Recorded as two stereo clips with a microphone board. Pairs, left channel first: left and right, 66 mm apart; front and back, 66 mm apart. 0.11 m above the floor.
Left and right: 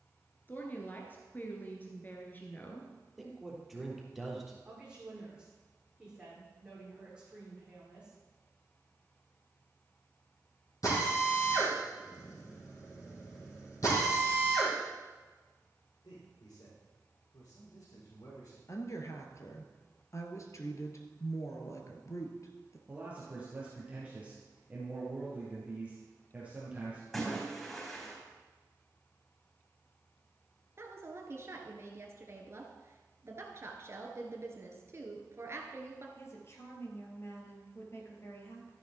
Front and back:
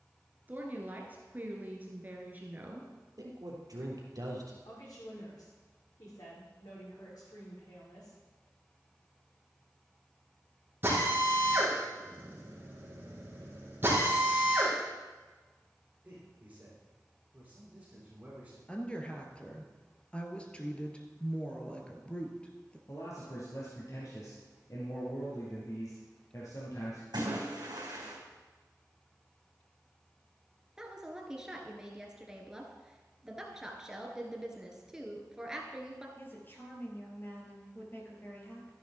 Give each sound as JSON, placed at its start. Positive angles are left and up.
{"t": 0.5, "sound": "a woman speaking", "azimuth_deg": 135, "distance_m": 1.6}
{"t": 3.2, "sound": "a man speaking", "azimuth_deg": -175, "distance_m": 3.0}
{"t": 4.7, "sound": "a woman speaking", "azimuth_deg": -10, "distance_m": 6.0}
{"t": 10.8, "sound": "a drill", "azimuth_deg": 125, "distance_m": 4.0}
{"t": 16.0, "sound": "a man speaking", "azimuth_deg": 110, "distance_m": 5.0}
{"t": 18.7, "sound": "a woman speaking", "azimuth_deg": 70, "distance_m": 1.6}
{"t": 22.9, "sound": "a man speaking", "azimuth_deg": -20, "distance_m": 3.0}
{"t": 27.1, "sound": "a splash", "azimuth_deg": 180, "distance_m": 3.5}
{"t": 30.8, "sound": "a woman speaking", "azimuth_deg": -105, "distance_m": 1.8}
{"t": 36.2, "sound": "a woman speaking", "azimuth_deg": 50, "distance_m": 2.5}